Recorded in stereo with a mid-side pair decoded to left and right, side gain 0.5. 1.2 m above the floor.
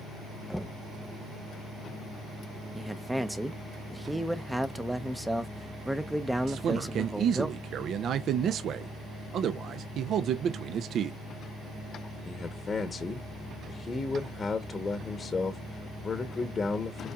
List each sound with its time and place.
0.5 s knocking: straight ahead, 0.5 m
2.8 s a man speaking: 5° right, 0.6 m
6.5 s a man speaking: 60° right, 0.6 m
12.2 s a man speaking: 30° left, 0.9 m